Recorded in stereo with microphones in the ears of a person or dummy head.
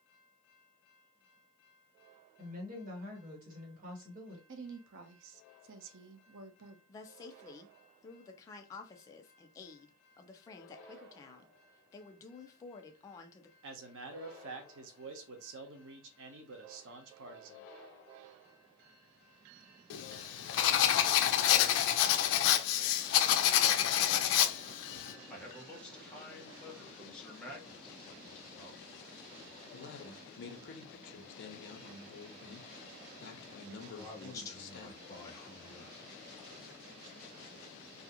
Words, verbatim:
And mending the high roads is an impossibility. At any price, says he, word by word. Thus safely, through the kind offices and aid of the friends at Quakertown, they were duly forwarded on to the... As a matter of fact, his voice would seldom reach any but a staunch partisan. I have a most kind letter from Sir Magnus. Aladdin made a pretty picture standing out on the gold bank, backed by a number of things to stand by hunger.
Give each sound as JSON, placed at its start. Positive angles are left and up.
{"t": 2.4, "sound": "a woman speaking", "side_deg": -45, "distance_m": 1.3}
{"t": 4.5, "sound": "a woman speaking", "side_deg": -65, "distance_m": 0.5}
{"t": 6.9, "sound": "a woman speaking", "side_deg": 20, "distance_m": 0.6}
{"t": 13.6, "sound": "a man speaking", "side_deg": -75, "distance_m": 0.7}
{"t": 19.9, "sound": "writing", "side_deg": 70, "distance_m": 0.5}
{"t": 25.3, "sound": "a man speaking", "side_deg": 10, "distance_m": 1.1}
{"t": 29.7, "sound": "a man speaking", "side_deg": 60, "distance_m": 0.8}
{"t": 34.0, "sound": "a man speaking", "side_deg": 20, "distance_m": 0.7}